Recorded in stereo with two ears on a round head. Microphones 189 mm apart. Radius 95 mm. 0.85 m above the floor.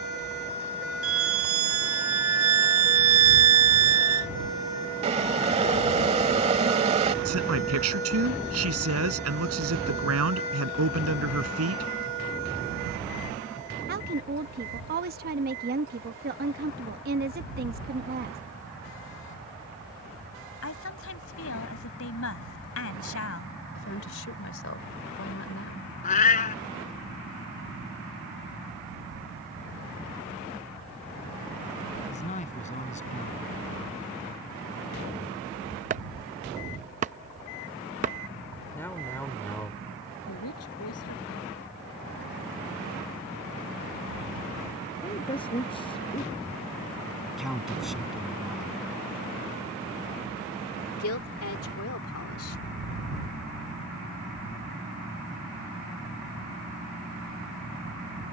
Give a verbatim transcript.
Sent my picture to, she says, and looks as if the ground had opened under her feet. How can old people always try to make young people feel uncomfortable and as if things couldn't last? I sometimes feel as if they must and shall. If I'm to shoot myself, why not now? His knife was on his palm. No, no, no. You reached Oyster Bay. Hey, this looks sweet. Count of Chateau. Gilt edge oil polish.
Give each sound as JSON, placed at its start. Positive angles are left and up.
{"t": 1.0, "sound": "a violin", "side_deg": -70}
{"t": 5.0, "sound": "boiling", "side_deg": -30}
{"t": 7.2, "sound": "a man speaking", "side_deg": -85}
{"t": 13.9, "sound": "a woman speaking", "side_deg": -45}
{"t": 20.6, "sound": "a woman speaking", "side_deg": 75}
{"t": 23.8, "sound": "a woman speaking", "side_deg": 65}
{"t": 26.0, "sound": "a cat meowing", "side_deg": 40}
{"t": 32.1, "sound": "a man speaking", "side_deg": 35}
{"t": 35.9, "sound": "chopping", "side_deg": -35}
{"t": 38.7, "sound": "a man speaking", "side_deg": 10}
{"t": 40.3, "sound": "a woman speaking", "side_deg": 85}
{"t": 45.0, "sound": "a woman speaking", "side_deg": 25}
{"t": 47.2, "sound": "a man speaking", "side_deg": 0}
{"t": 50.9, "sound": "a woman speaking", "side_deg": 80}